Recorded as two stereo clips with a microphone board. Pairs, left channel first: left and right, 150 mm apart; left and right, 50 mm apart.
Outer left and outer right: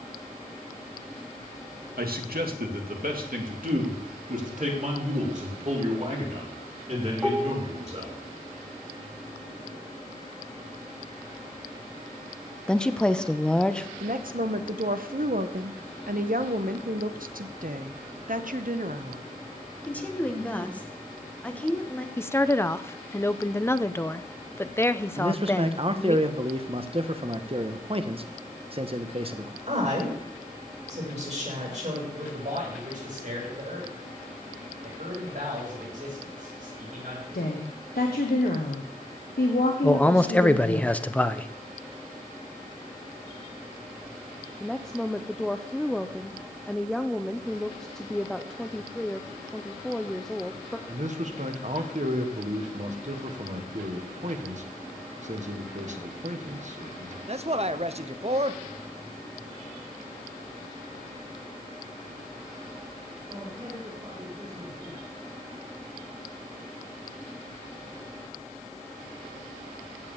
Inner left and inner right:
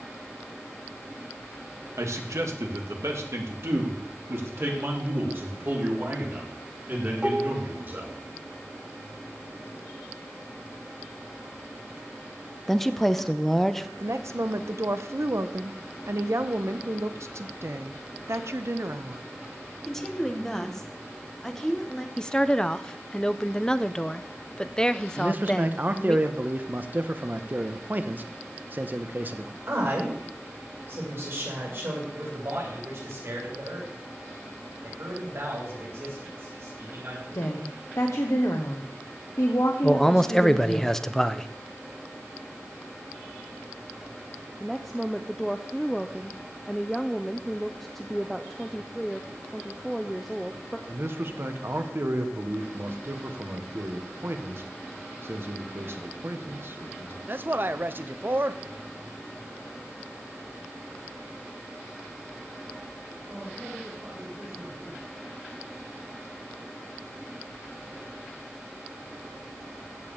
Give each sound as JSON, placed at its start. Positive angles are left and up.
{"t": 2.0, "sound": "a man speaking", "side_deg": -85, "distance_m": 1.9}
{"t": 7.2, "sound": "dishes clattering", "side_deg": -10, "distance_m": 1.6}
{"t": 12.7, "sound": "a woman speaking", "side_deg": 5, "distance_m": 0.6}
{"t": 14.0, "sound": "a woman speaking", "side_deg": -70, "distance_m": 1.0}
{"t": 17.6, "sound": "a woman speaking", "side_deg": -65, "distance_m": 0.9}
{"t": 19.9, "sound": "a woman speaking", "side_deg": 10, "distance_m": 1.4}
{"t": 22.2, "sound": "a woman speaking", "side_deg": 15, "distance_m": 0.6}
{"t": 25.2, "sound": "a man speaking", "side_deg": -40, "distance_m": 1.1}
{"t": 29.7, "sound": "a woman speaking", "side_deg": -50, "distance_m": 6.5}
{"t": 32.1, "sound": "a man speaking", "side_deg": -60, "distance_m": 7.5}
{"t": 37.3, "sound": "a woman speaking", "side_deg": 85, "distance_m": 1.2}
{"t": 39.8, "sound": "a man speaking", "side_deg": 10, "distance_m": 0.7}
{"t": 44.6, "sound": "a woman speaking", "side_deg": 5, "distance_m": 0.6}
{"t": 50.9, "sound": "a man speaking", "side_deg": -55, "distance_m": 1.5}
{"t": 57.3, "sound": "a man speaking", "side_deg": -45, "distance_m": 0.7}
{"t": 63.3, "sound": "a man speaking", "side_deg": -25, "distance_m": 3.0}